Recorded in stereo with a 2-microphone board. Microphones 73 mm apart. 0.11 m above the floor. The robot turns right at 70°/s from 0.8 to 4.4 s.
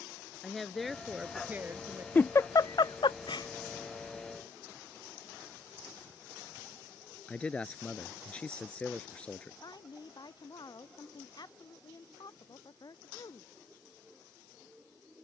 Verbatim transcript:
I have therefore prepared for my... I did ask Mother, and she said sailors were soldiers. Find me by tomorrow something absolutely impossible for her to do.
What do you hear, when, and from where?
0.4 s a woman speaking: 175° left; by 2.0 s 100° right
2.1 s a giggle: 20° left (ahead or behind); by 3.5 s 65° left (ahead or behind)
7.3 s a man speaking: 15° left (ahead or behind)
9.6 s a woman speaking: 60° left (ahead or behind)